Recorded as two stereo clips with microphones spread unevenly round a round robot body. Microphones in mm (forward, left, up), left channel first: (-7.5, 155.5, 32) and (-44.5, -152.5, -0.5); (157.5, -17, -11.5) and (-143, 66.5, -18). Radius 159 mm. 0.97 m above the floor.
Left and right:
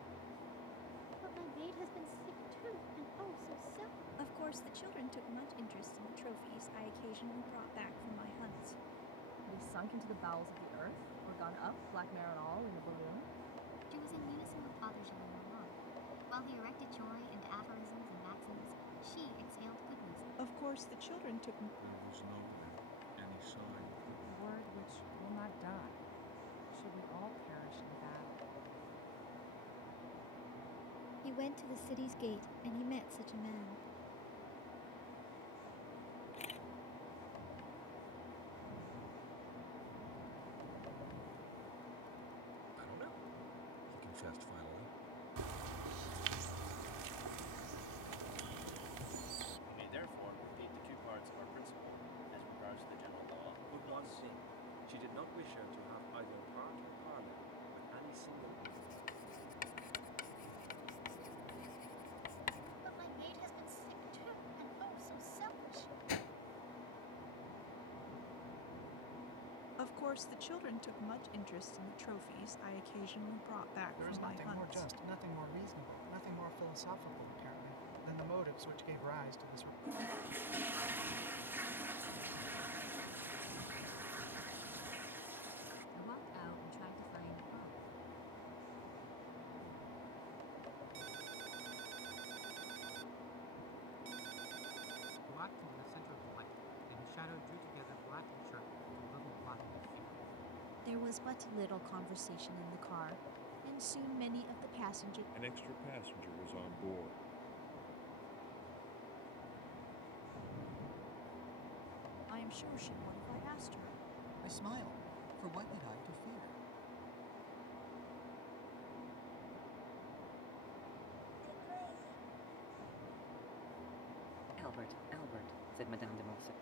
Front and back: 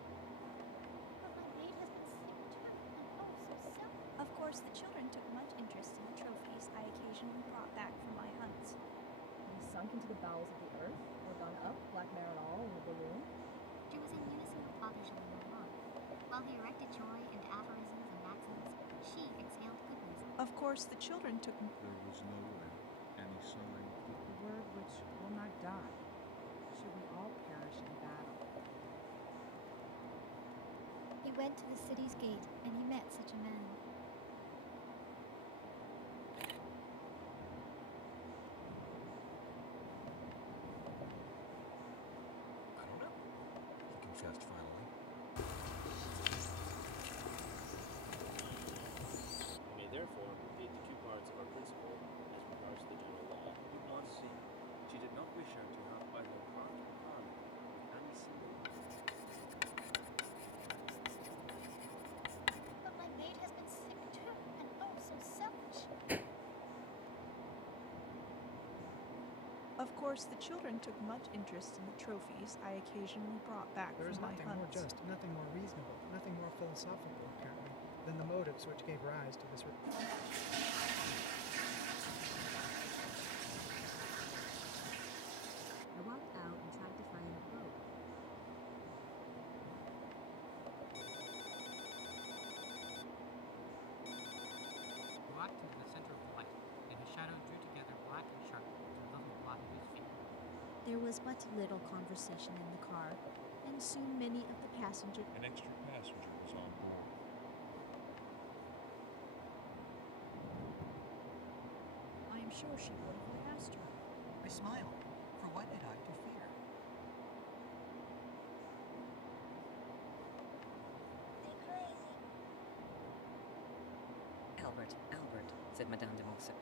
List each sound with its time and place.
1.2 s a woman speaking: 175° left
4.2 s a woman speaking: 150° left
9.5 s a woman speaking: 130° right
13.9 s a woman speaking: 130° left
20.4 s a woman speaking: 10° left
21.8 s a man speaking: 75° right
24.3 s a woman speaking: 75° left
31.2 s a woman speaking: 150° left
36.3 s a camera shutter: 150° left
42.8 s a man speaking: 45° right
45.4 s a bird: 60° right
49.7 s a man speaking: 90° left
53.7 s a man speaking: 140° right
58.6 s writing: 30° left
62.8 s a woman speaking: 50° right
66.1 s a whoosh: 80° left
69.8 s a woman speaking: 75° left
74.0 s a man speaking: 75° right
79.8 s a toilet flushing: straight behind
86.0 s a woman speaking: 85° left
90.9 s a ringtone: 90° right
95.3 s a man speaking: straight ahead
100.8 s a woman speaking: 65° right
105.3 s a man speaking: 165° left
112.3 s a woman speaking: 105° left
114.4 s a man speaking: 175° right
121.4 s laughter: 15° right
124.6 s a man speaking: 5° right